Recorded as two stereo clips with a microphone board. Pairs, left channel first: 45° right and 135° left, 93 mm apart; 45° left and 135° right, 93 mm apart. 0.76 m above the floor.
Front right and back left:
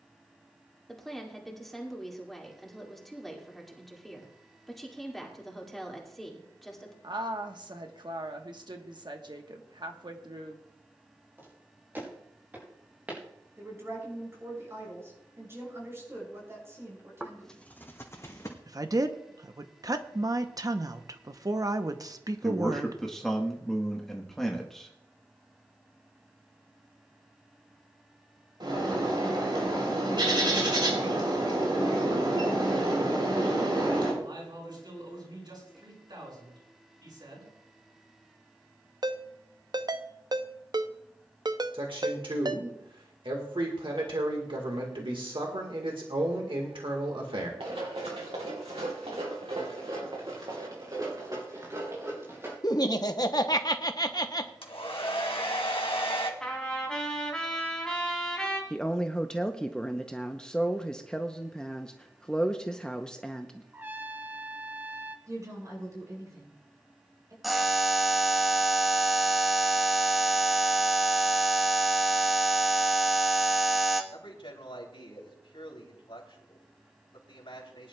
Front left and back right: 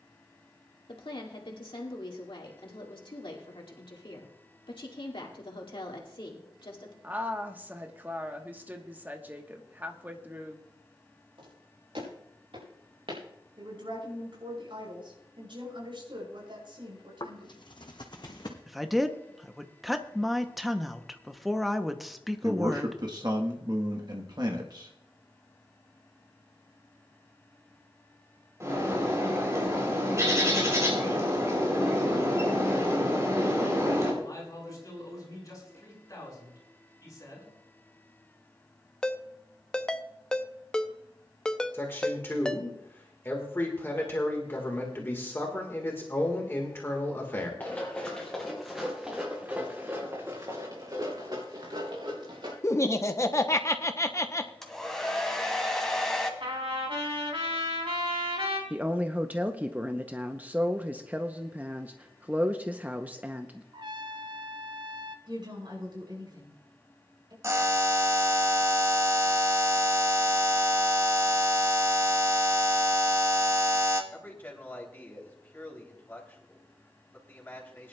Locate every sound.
0.9 s a woman speaking: 45° left, 2 m
7.0 s a woman speaking: 160° left, 1.2 m
11.4 s footsteps: 160° right, 6 m; by 13.2 s 150° right, 4 m
13.6 s a woman speaking: 160° right, 6 m
17.2 s footsteps: 60° left, 1.1 m; by 18.6 s 5° left, 2.5 m
18.7 s a woman speaking: 135° left, 0.8 m
22.4 s a man speaking: 130° right, 1.2 m
28.6 s a bird: 170° left, 3.5 m
34.2 s a man speaking: 100° left, 6.5 m
39.0 s a ringtone: 125° left, 0.6 m
41.7 s a man speaking: 110° left, 1.8 m
47.6 s running footsteps: 115° left, 3.5 m; by 52.5 s 160° right, 4.5 m
52.6 s laughter: 5° right, 0.9 m
54.6 s a hair dryer: 40° right, 1.9 m
56.4 s a trumpet: 125° right, 2.5 m
58.7 s a woman speaking: 110° right, 0.7 m
63.7 s a trumpet: 160° right, 0.7 m
65.3 s a woman speaking: 170° right, 5.5 m
67.4 s a buzzer: 140° right, 1.0 m
74.1 s a man speaking: 25° right, 3.5 m